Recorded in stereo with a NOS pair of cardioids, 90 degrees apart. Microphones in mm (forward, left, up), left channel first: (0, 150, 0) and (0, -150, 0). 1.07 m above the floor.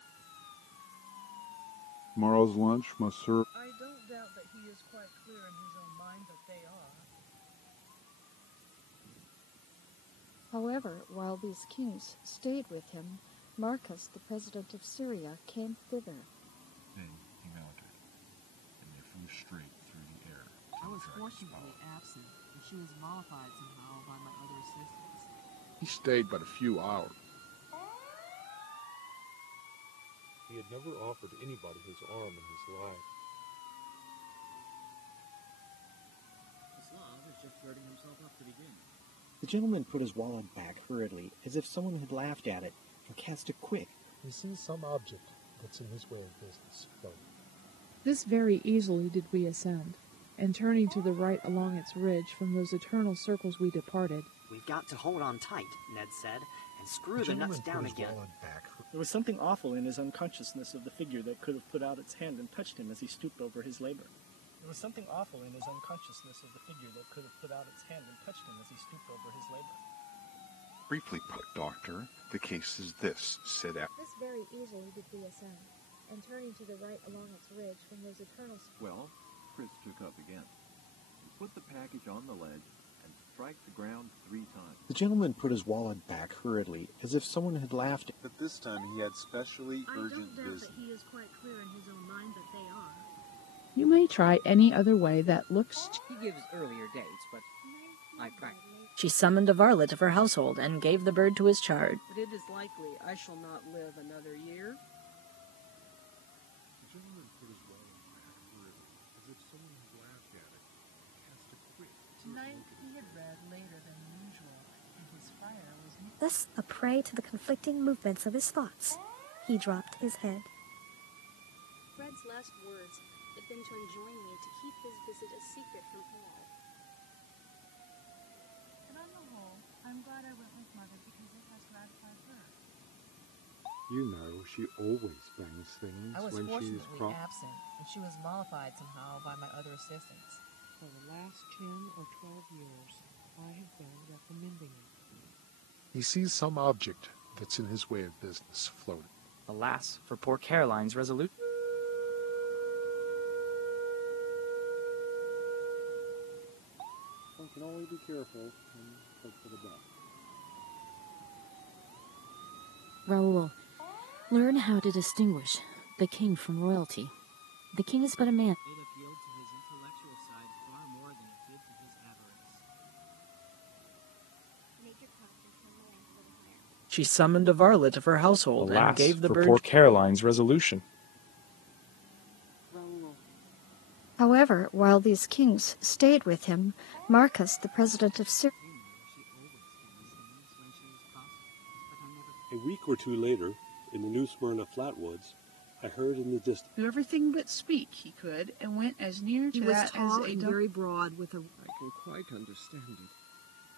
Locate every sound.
2.2 s a man speaking: 20° left
3.5 s a woman speaking: 35° right
10.5 s a woman speaking: 15° left
16.9 s a man speaking: 65° right
20.8 s a woman speaking: 55° right
25.8 s a man speaking: 65° right
30.5 s a man speaking: 25° right
36.8 s a man speaking: 70° right
39.4 s a man speaking: 25° right
44.2 s a man speaking: 15° right
48.0 s a woman speaking: 35° right
54.5 s a man speaking: 70° left
57.2 s a man speaking: 65° right
58.9 s a man speaking: 50° right
64.6 s a man speaking: 70° right
70.9 s a man speaking: 5° left
74.0 s a woman speaking: 35° right
78.8 s a man speaking: 60° right
84.9 s a man speaking: 20° left
88.2 s a man speaking: 15° right
89.9 s a woman speaking: 70° right
93.8 s a woman speaking: 40° left
96.1 s a man speaking: 35° right
97.6 s a woman speaking: 65° right
99.0 s a man speaking: 50° right
102.1 s a woman speaking: 45° left
106.8 s a man speaking: 70° right
112.2 s a woman speaking: 45° right
116.2 s a woman speaking: 55° right
122.0 s a woman speaking: 35° left
128.9 s a woman speaking: 55° right
133.9 s a man speaking: 55° right
136.1 s a woman speaking: 70° right
140.8 s a woman speaking: 60° right
145.9 s a man speaking: 65° right
149.5 s a man speaking: 70° right
151.4 s a flute: 50° right
157.4 s a man speaking: 20° left
163.1 s a woman speaking: 45° right
168.7 s a man speaking: 70° right
174.8 s a woman speaking: 60° right
176.9 s a man speaking: 50° right
178.6 s a man speaking: 25° left
182.7 s a woman speaking: 55° left
184.2 s a woman speaking: 60° left
188.6 s a man speaking: 70° right
192.5 s a man speaking: 20° right
196.8 s a woman speaking: 50° right
199.5 s a woman speaking: 65° right
201.6 s a man speaking: 65° right